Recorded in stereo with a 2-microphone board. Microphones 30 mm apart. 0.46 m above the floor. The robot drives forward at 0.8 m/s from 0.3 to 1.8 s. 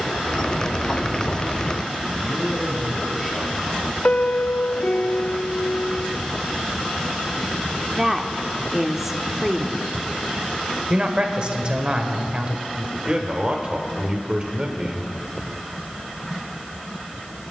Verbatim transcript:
That is freedom. You're not breakfast until nine, I counted. You had no I talked when you first met me.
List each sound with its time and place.
2.2 s a man speaking: 15° left (ahead or behind), 3 m
4.0 s a piano: 55° left (ahead or behind), 0.6 m
8.0 s a woman speaking: 5° right (ahead or behind), 0.9 m
10.9 s a man speaking: 30° right (ahead or behind), 1.6 m
12.8 s a man speaking: 30° right (ahead or behind), 1.8 m